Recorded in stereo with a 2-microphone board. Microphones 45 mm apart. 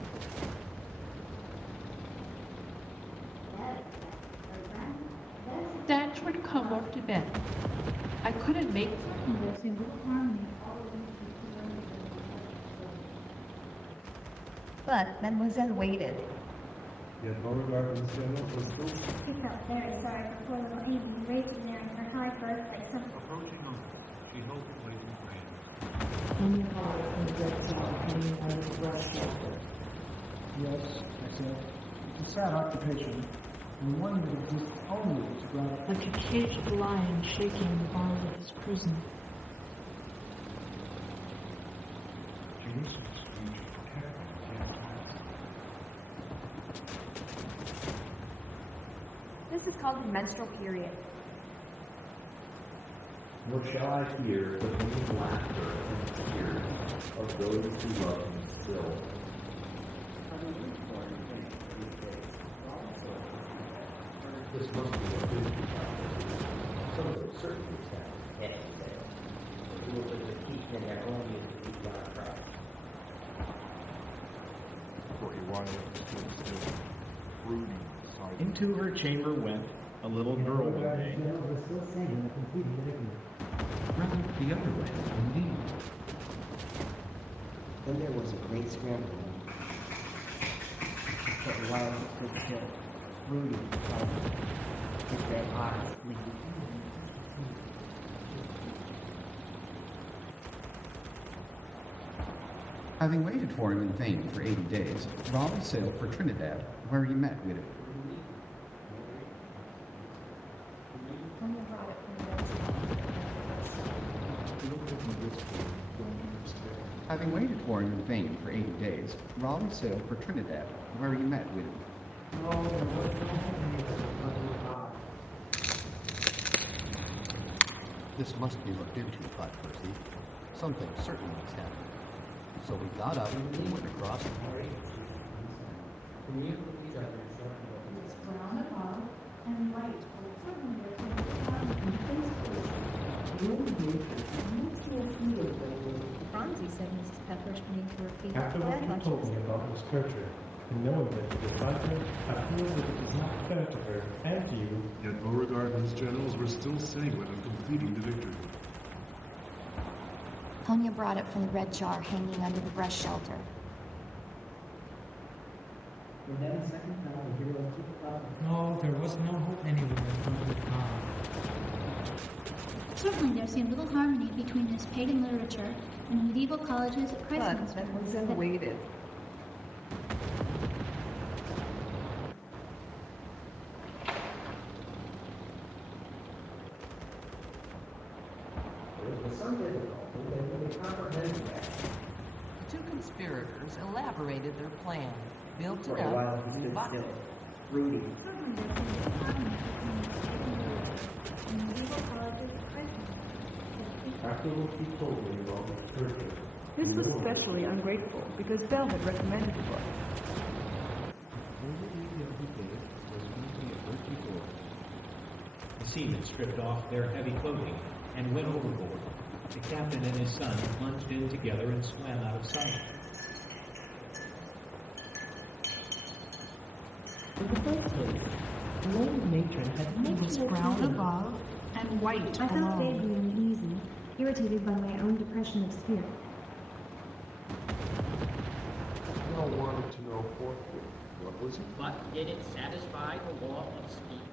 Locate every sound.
3.5 s a woman speaking: 75° left (ahead or behind), 8.5 m
5.9 s a woman speaking: 5° left (ahead or behind), 1.4 m
9.0 s a woman speaking: 70° left (ahead or behind), 3.5 m
10.6 s a woman speaking: 45° left (ahead or behind), 7 m
14.9 s a woman speaking: 20° right (ahead or behind), 1.1 m
17.2 s a man speaking: 75° left (ahead or behind), 4 m
19.2 s a woman speaking: 40° left (ahead or behind), 2.5 m
23.1 s a man speaking: 40° right (ahead or behind), 1.7 m
26.4 s a woman speaking: 75° left (ahead or behind), 3.5 m
30.6 s a man speaking: 30° left (ahead or behind), 1.8 m
35.9 s a woman speaking: 25° left (ahead or behind), 1.6 m
42.6 s a man speaking: 40° left (ahead or behind), 5 m
49.5 s a woman speaking: 35° left (ahead or behind), 1.4 m
53.5 s a man speaking: 50° left (ahead or behind), 6.5 m
60.3 s a man speaking: 80° left, 5 m
64.5 s a man speaking: 5° left (ahead or behind), 5.5 m
68.4 s a man speaking: 40° left (ahead or behind), 9.5 m
75.2 s a man speaking: 25° left (ahead or behind), 1.1 m
78.4 s a man speaking: 25° right (ahead or behind), 1.3 m
80.3 s a man speaking: 55° left (ahead or behind), 3.5 m
84.0 s a man speaking: 30° left (ahead or behind), 3.5 m
87.8 s a man speaking: 5° left (ahead or behind), 4 m
89.5 s scissors: 50° left (ahead or behind), 6.5 m
91.5 s a man speaking: 35° left (ahead or behind), 1.7 m
96.4 s a man speaking: 50° left (ahead or behind), 6.5 m
103.0 s a man speaking: 5° right (ahead or behind), 1.2 m
107.8 s a man speaking: 15° left (ahead or behind), 6.5 m
111.4 s a woman speaking: 60° left (ahead or behind), 3.5 m
114.6 s a man speaking: 20° left (ahead or behind), 4.5 m
117.1 s a man speaking: 20° left (ahead or behind), 1.2 m
122.3 s a man speaking: 70° left (ahead or behind), 9.5 m
125.5 s a crack: 30° left (ahead or behind), 0.7 m
128.2 s a man speaking: 10° left (ahead or behind), 1.1 m
133.3 s a man speaking: 80° left, 7 m
137.8 s a woman speaking: 5° left (ahead or behind), 8 m
140.3 s a woman speaking: 40° left (ahead or behind), 8 m
141.8 s a woman speaking: 80° left, 10 m
146.3 s a woman speaking: 25° right (ahead or behind), 1.6 m
148.3 s a man speaking: 45° left (ahead or behind), 5 m
155.0 s a man speaking: 10° left (ahead or behind), 2.5 m
160.7 s a woman speaking: centre (ahead or behind), 1.1 m
166.3 s a man speaking: 65° left (ahead or behind), 4 m
168.4 s a man speaking: 10° right (ahead or behind), 3.5 m
173.0 s a woman speaking: 5° left (ahead or behind), 2.5 m
177.4 s a woman speaking: 35° left (ahead or behind), 1.5 m
183.8 s a splash: 5° left (ahead or behind), 4 m
189.0 s a man speaking: 10° left (ahead or behind), 7 m
192.6 s a woman speaking: 15° left (ahead or behind), 1.2 m
195.9 s a man speaking: 60° left (ahead or behind), 3.5 m
198.2 s a woman speaking: 50° left (ahead or behind), 2.5 m
204.2 s a man speaking: 65° left (ahead or behind), 5.5 m
206.8 s a woman speaking: 45° right (ahead or behind), 1.5 m
211.3 s a man speaking: 30° left (ahead or behind), 2.5 m
215.8 s a man speaking: 10° left (ahead or behind), 3.5 m
222.5 s a clink: 75° left (ahead or behind), 3.5 m
227.4 s a woman speaking: 35° left (ahead or behind), 3.5 m
230.1 s a woman speaking: 15° left (ahead or behind), 1.7 m
232.4 s a woman speaking: 65° left (ahead or behind), 2 m
239.2 s a man speaking: 30° left (ahead or behind), 1.7 m
241.8 s a man speaking: centre (ahead or behind), 2 m